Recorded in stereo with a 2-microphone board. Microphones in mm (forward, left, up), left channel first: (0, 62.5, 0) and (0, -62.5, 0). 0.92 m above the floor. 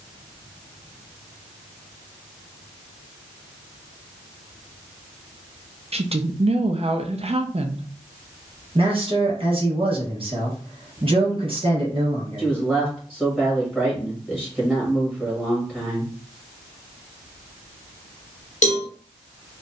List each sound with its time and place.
5.9 s a woman speaking: 55° right (ahead or behind), 0.5 m
8.8 s a man speaking: 50° right (ahead or behind), 1.2 m
12.4 s a man speaking: 5° left (ahead or behind), 1.5 m
18.6 s a cowbell: 75° left (ahead or behind), 1.1 m